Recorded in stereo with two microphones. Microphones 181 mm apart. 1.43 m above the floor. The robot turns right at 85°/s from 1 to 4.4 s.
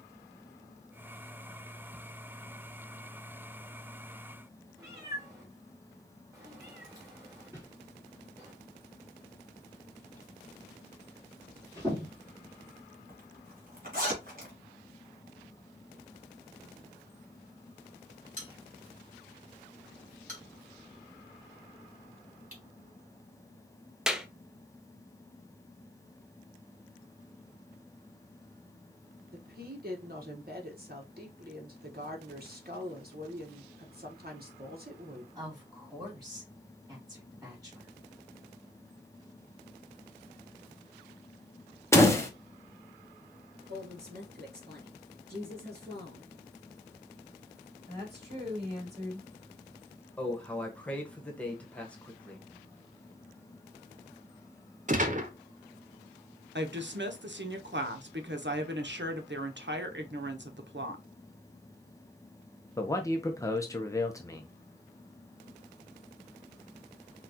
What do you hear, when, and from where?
4.8 s a cat meowing: 15° right (ahead or behind), 2.5 m
7.5 s a whoosh: 15° right (ahead or behind), 3.5 m
13.1 s a zipper: 50° right (ahead or behind), 3 m
18.4 s a bell: 45° right (ahead or behind), 3 m
24.1 s a clap: 5° right (ahead or behind), 0.6 m
29.3 s a woman speaking: 55° right (ahead or behind), 1.2 m
35.4 s a woman speaking: 20° right (ahead or behind), 3 m
41.9 s a door slam: 15° left (ahead or behind), 0.8 m
43.7 s a woman speaking: 55° right (ahead or behind), 2.5 m
47.9 s a woman speaking: 35° right (ahead or behind), 3.5 m
50.2 s a man speaking: 5° left (ahead or behind), 1.3 m
54.9 s a gunshot: 45° right (ahead or behind), 0.8 m
56.5 s a woman speaking: 75° right (ahead or behind), 0.8 m
62.8 s a man speaking: 15° left (ahead or behind), 0.6 m